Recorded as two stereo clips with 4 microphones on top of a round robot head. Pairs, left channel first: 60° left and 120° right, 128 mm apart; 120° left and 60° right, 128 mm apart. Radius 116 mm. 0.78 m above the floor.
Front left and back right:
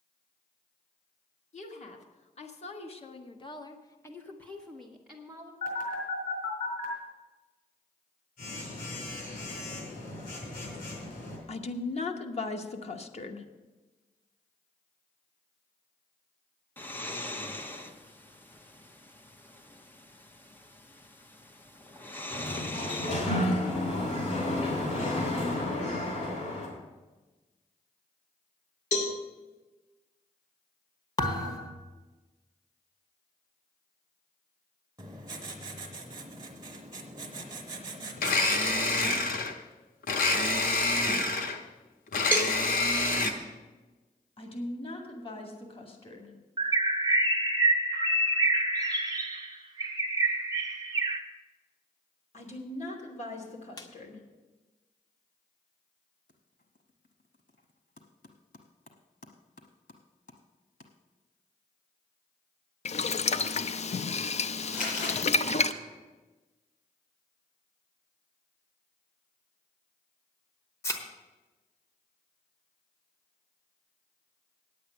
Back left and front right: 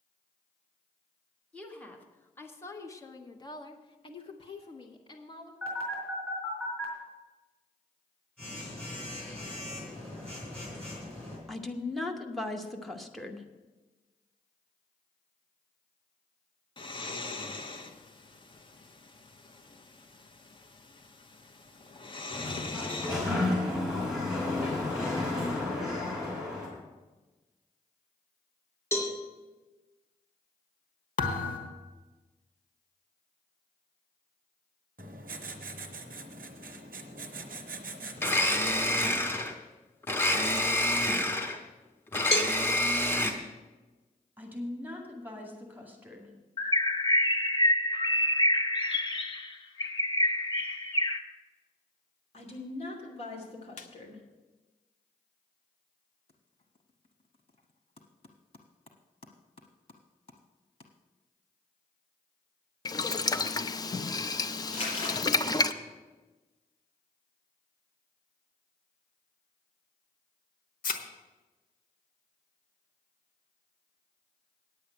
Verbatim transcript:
You have. I saw you showing your dollar, and you could pay for me, and Mom. I do not advise the custard. Advise the custard. I do not advise the custard.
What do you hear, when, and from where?
1.5 s a woman speaking: 40° left, 2 m; by 5.5 s 165° left, 1.6 m
5.6 s a phone buzzing: 40° left, 4 m
11.5 s a woman speaking: 35° left, 1.2 m
16.8 s snoring: 125° left, 1.3 m
22.3 s a sliding door: 25° left, 6.5 m
28.9 s a cowbell: 50° left, 2.5 m
31.2 s a thud: 120° left, 1.4 m
35.0 s writing: 60° right, 0.6 m
38.2 s a blender: 50° left, 0.8 m
42.3 s a cowbell: 165° left, 1.3 m
44.4 s a woman speaking: 15° left, 2 m
46.6 s a bird: 175° left, 1.1 m
52.3 s a woman speaking: 85° left, 2.5 m
53.8 s a squeak: 120° left, 1.1 m
56.3 s typing on a keyboard: 80° left, 0.8 m
62.9 s boiling: 70° left, 0.6 m
64.7 s crumpling: 75° left, 6 m
70.8 s a thud: 130° left, 1.1 m